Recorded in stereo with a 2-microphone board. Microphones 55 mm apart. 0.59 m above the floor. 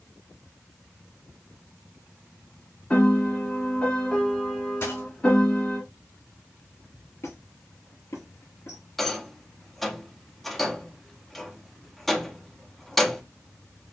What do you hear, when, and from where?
2.9 s a piano: 20° left (ahead or behind), 1.6 m
4.8 s a dropped coin: 50° left (ahead or behind), 2.5 m
7.2 s a squeak: 55° left (ahead or behind), 3 m
9.0 s a rattle: 5° left (ahead or behind), 0.5 m